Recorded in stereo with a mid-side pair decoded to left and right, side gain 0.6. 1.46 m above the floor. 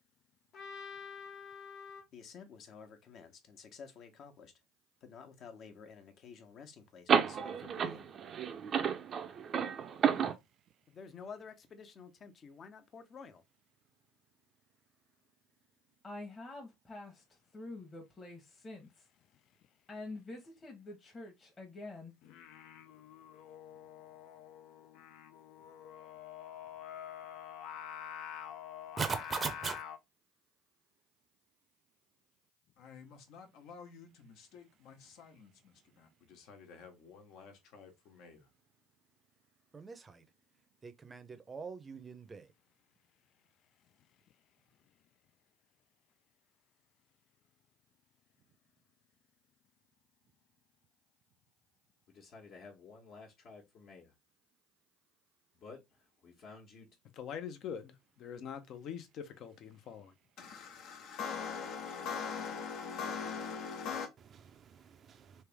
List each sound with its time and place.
0.5 s a trumpet: 55° left, 1.4 m
2.1 s a man speaking: 50° left, 1.2 m
7.1 s a door slam: 45° right, 0.6 m
10.9 s a man speaking: 35° left, 0.8 m
16.0 s a woman speaking: 20° left, 1.1 m
22.2 s singing: 70° left, 0.7 m
29.0 s a zipper: 30° right, 0.7 m
32.8 s a man speaking: 70° left, 1.2 m
36.2 s a man speaking: 65° left, 1.3 m
39.7 s a man speaking: 25° right, 0.7 m
52.1 s a man speaking: 55° left, 1.4 m
57.0 s a man speaking: 55° left, 0.8 m
60.4 s a chime: 60° left, 1.0 m
64.2 s a microwave: 40° right, 0.5 m